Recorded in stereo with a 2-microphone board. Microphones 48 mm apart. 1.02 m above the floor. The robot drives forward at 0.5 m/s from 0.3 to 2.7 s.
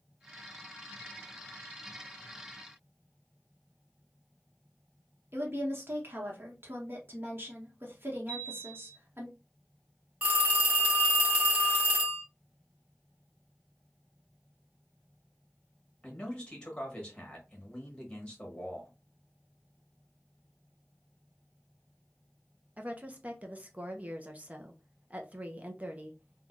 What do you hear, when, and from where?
5.3 s a woman speaking: 50° right (ahead or behind), 1.1 m
8.3 s a chime: 30° left (ahead or behind), 1.7 m
10.2 s a phone ringing: 30° right (ahead or behind), 1.2 m
16.0 s a man speaking: 20° left (ahead or behind), 1.5 m
22.8 s a woman speaking: 30° right (ahead or behind), 0.6 m